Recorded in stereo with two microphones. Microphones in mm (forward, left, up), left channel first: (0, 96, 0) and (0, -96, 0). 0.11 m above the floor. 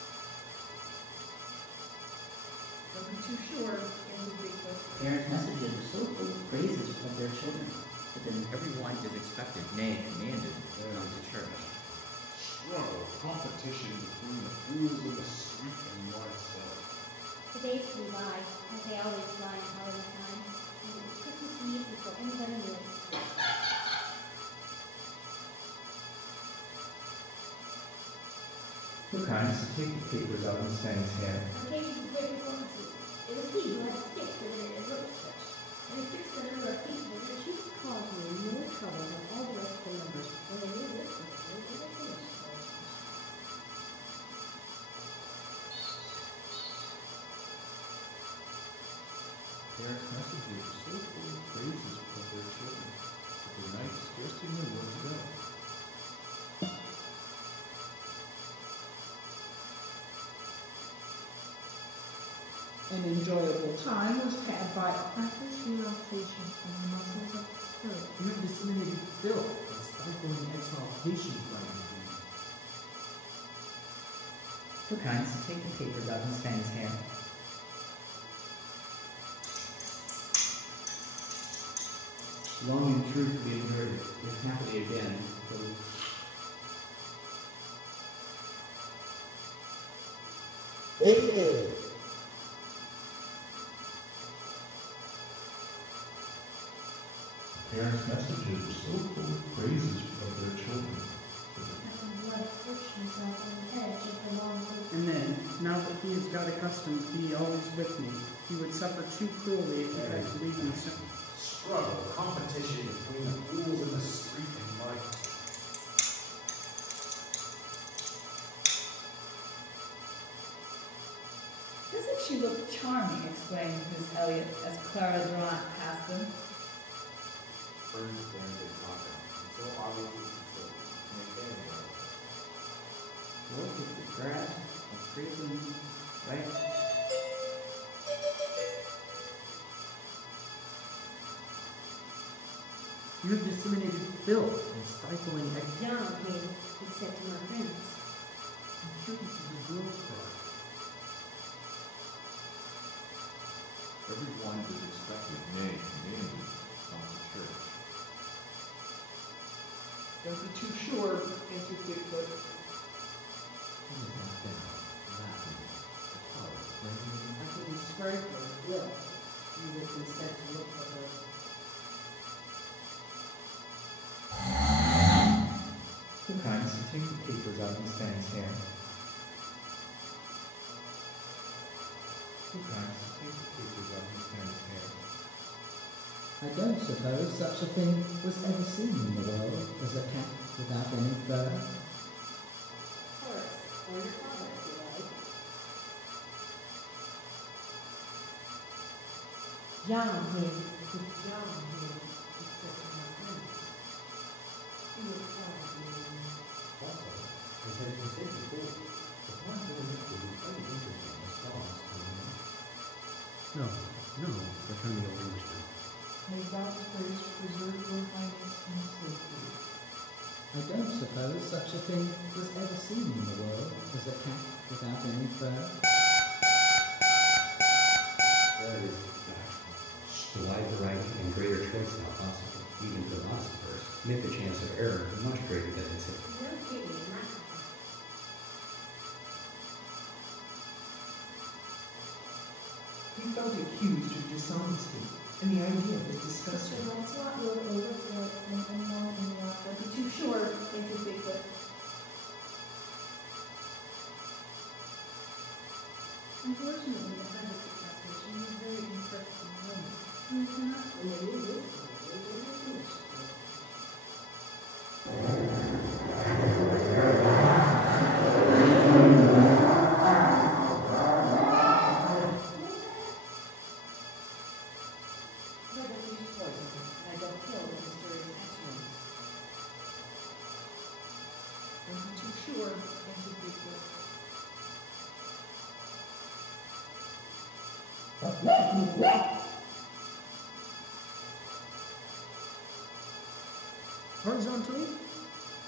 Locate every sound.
2.9 s a woman speaking: 10° right (ahead or behind), 1.8 m
4.9 s a man speaking: 40° right (ahead or behind), 3.5 m
8.5 s a man speaking: 5° right (ahead or behind), 1.6 m
10.8 s a man speaking: 50° left (ahead or behind), 1.7 m
17.5 s a woman speaking: 10° right (ahead or behind), 2.5 m
23.1 s laughter: 30° left (ahead or behind), 1.9 m
29.1 s a man speaking: centre (ahead or behind), 2.5 m
31.5 s a woman speaking: 30° left (ahead or behind), 1.8 m
37.4 s a woman speaking: 25° left (ahead or behind), 1.2 m
40.5 s a woman speaking: 25° left (ahead or behind), 3.5 m
45.7 s a squeak: 35° left (ahead or behind), 1.9 m
49.6 s a man speaking: 30° left (ahead or behind), 1.5 m
56.6 s a guitar: 15° left (ahead or behind), 0.8 m
62.9 s a woman speaking: 25° right (ahead or behind), 1.4 m
65.2 s a woman speaking: 20° right (ahead or behind), 1.1 m
68.2 s a man speaking: 20° left (ahead or behind), 1.7 m
74.9 s a man speaking: 10° right (ahead or behind), 1.9 m
79.4 s typing on a keyboard: 20° right (ahead or behind), 4.5 m
82.6 s a man speaking: 65° right (ahead or behind), 3 m
85.8 s chewing: 50° right (ahead or behind), 3.5 m
91.0 s a blender: 25° right (ahead or behind), 0.7 m
97.5 s a man speaking: 30° right (ahead or behind), 3 m
101.8 s a woman speaking: 50° right (ahead or behind), 2.5 m
104.9 s a man speaking: 15° right (ahead or behind), 1.2 m
109.9 s a man speaking: 20° right (ahead or behind), 5 m
115.1 s typing on a keyboard: 40° left (ahead or behind), 1.3 m
121.9 s a woman speaking: 45° left (ahead or behind), 1.9 m
127.9 s a man speaking: 10° right (ahead or behind), 5 m
133.5 s a man speaking: 10° right (ahead or behind), 2.0 m
136.5 s a doorbell: 20° right (ahead or behind), 3 m
143.2 s a man speaking: 5° right (ahead or behind), 1.2 m
145.8 s a woman speaking: 45° right (ahead or behind), 1.9 m
148.8 s a man speaking: 15° right (ahead or behind), 1.4 m
154.1 s a man speaking: 30° left (ahead or behind), 1.5 m
160.2 s a woman speaking: 5° left (ahead or behind), 2.5 m
163.9 s a man speaking: 30° left (ahead or behind), 1.9 m
167.4 s a woman speaking: 20° right (ahead or behind), 2.5 m
174.3 s snoring: 20° right (ahead or behind), 5 m
176.3 s a man speaking: 15° left (ahead or behind), 2 m
182.5 s a man speaking: 45° right (ahead or behind), 2.0 m
186.4 s a man speaking: 25° right (ahead or behind), 1.3 m
193.2 s a woman speaking: 5° left (ahead or behind), 4 m
199.8 s a woman speaking: 10° right (ahead or behind), 2.5 m
201.2 s a woman speaking: 60° right (ahead or behind), 3 m
206.8 s a man speaking: 55° right (ahead or behind), 3.5 m
213.5 s a man speaking: centre (ahead or behind), 1.1 m
216.3 s a woman speaking: 25° left (ahead or behind), 2.5 m
220.5 s a man speaking: 25° left (ahead or behind), 1.2 m
225.8 s an alarm clock: 15° left (ahead or behind), 0.8 m
228.6 s a man speaking: 50° right (ahead or behind), 3.5 m
230.3 s a man speaking: 60° right (ahead or behind), 2 m
236.2 s a woman speaking: 20° right (ahead or behind), 5 m
243.2 s a woman speaking: 40° left (ahead or behind), 2.5 m
246.5 s a woman speaking: 30° right (ahead or behind), 1.7 m
249.6 s a woman speaking: 10° left (ahead or behind), 3 m
256.4 s a woman speaking: 20° left (ahead or behind), 1.4 m
260.9 s a woman speaking: 10° left (ahead or behind), 4 m
265.1 s a zipper: 65° right (ahead or behind), 3.5 m
271.3 s a cat meowing: 10° right (ahead or behind), 3 m
275.7 s a man speaking: 25° right (ahead or behind), 2.5 m
281.9 s a woman speaking: 30° left (ahead or behind), 1.5 m
288.2 s a dog barking: 20° left (ahead or behind), 0.8 m
294.2 s a man speaking: centre (ahead or behind), 1.1 m